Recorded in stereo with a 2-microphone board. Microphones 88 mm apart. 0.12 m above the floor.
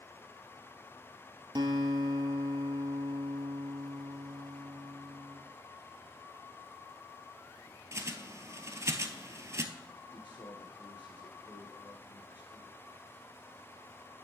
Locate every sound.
1.6 s a guitar: 55° right (ahead or behind), 0.8 m
7.9 s a bird: 35° right (ahead or behind), 0.7 m
10.1 s a man speaking: 60° left (ahead or behind), 2.5 m